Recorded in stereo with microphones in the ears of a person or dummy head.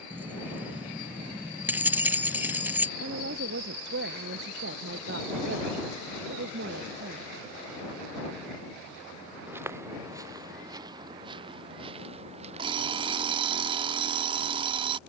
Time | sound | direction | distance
0.1 | keys jangling | 10° right (ahead or behind) | ?
3.0 | a woman speaking | 55° right (ahead or behind) | ?
9.5 | footsteps | 10° right (ahead or behind) | ?
12.6 | an alarm clock | 30° right (ahead or behind) | ?